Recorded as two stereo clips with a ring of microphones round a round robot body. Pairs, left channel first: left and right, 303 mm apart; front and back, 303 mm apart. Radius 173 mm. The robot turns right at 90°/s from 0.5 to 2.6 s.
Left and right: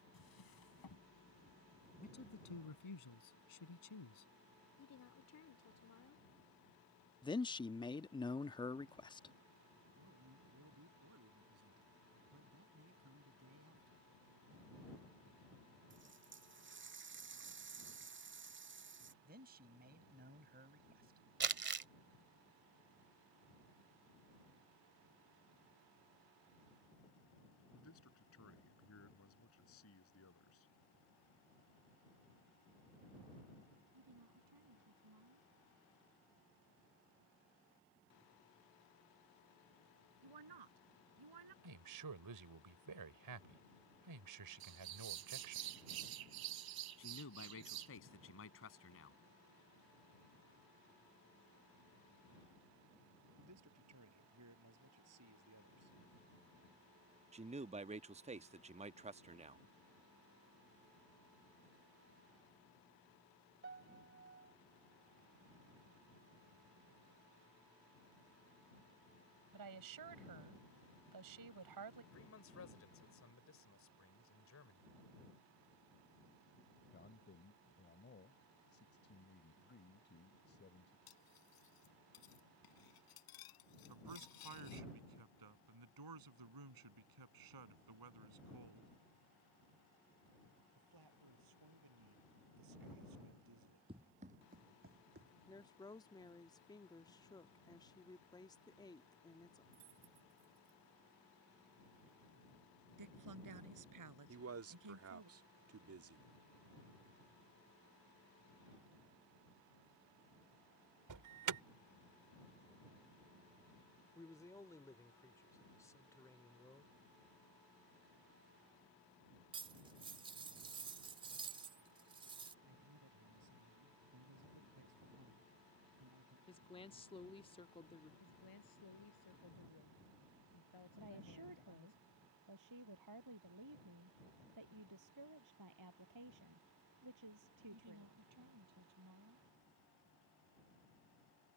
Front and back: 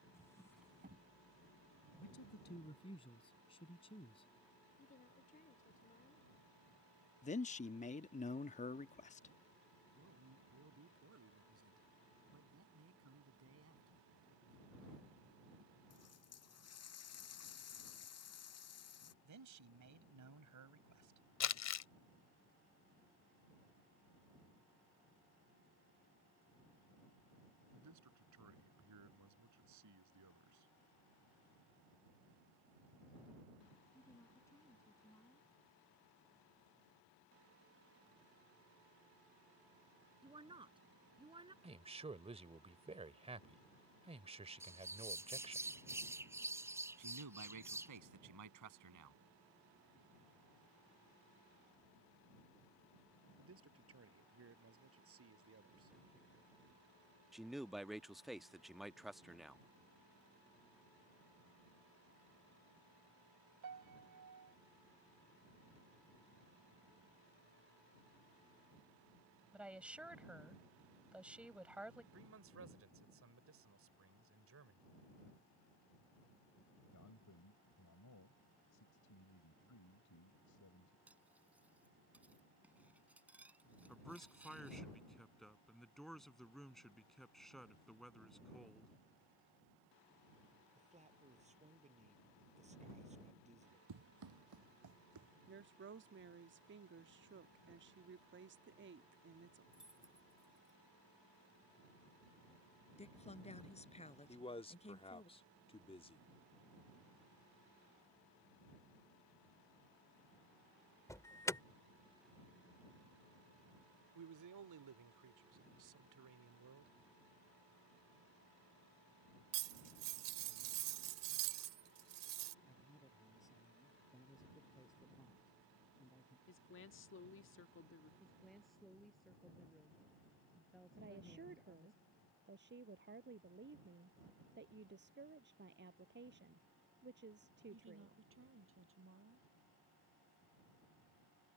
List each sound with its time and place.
0.1 s a drawer: 85° left; by 1.1 s 135° left
2.0 s a man speaking: 20° left; by 4.3 s 75° left
4.8 s a woman speaking: 65° left
7.2 s a man speaking: 30° left
9.9 s a man speaking: 140° right
15.9 s a running tap: 40° right
19.2 s a man speaking: 155° right
21.4 s crumpling: 35° right
27.7 s a man speaking: 140° left
33.9 s a woman speaking: 80° right
40.2 s a woman speaking: 105° right
41.6 s a man speaking: 110° right
44.6 s a bird: 100° right
47.0 s a man speaking: 145° left
53.4 s a man speaking: 135° right
57.3 s a man speaking: 90° right
63.6 s a piano: 150° right
69.5 s a woman speaking: 95° right
72.1 s a man speaking: 135° left
76.9 s a man speaking: 35° left
81.1 s cutlery clinking: 95° left
83.9 s a man speaking: 90° right
90.8 s a man speaking: 110° right
93.9 s running footsteps: 165° right; by 95.3 s 150° right
95.5 s a woman speaking: 160° left
99.7 s keys jangling: 90° right
103.0 s a woman speaking: 70° right
104.3 s a man speaking: 70° right
111.1 s an alarm: 80° right
114.2 s a man speaking: 170° left
119.5 s cutlery clinking: 165° right
122.7 s a man speaking: 80° right
126.5 s a woman speaking: 25° left
128.2 s a woman speaking: 90° left
130.9 s a woman speaking: 125° right
137.7 s a woman speaking: 130° right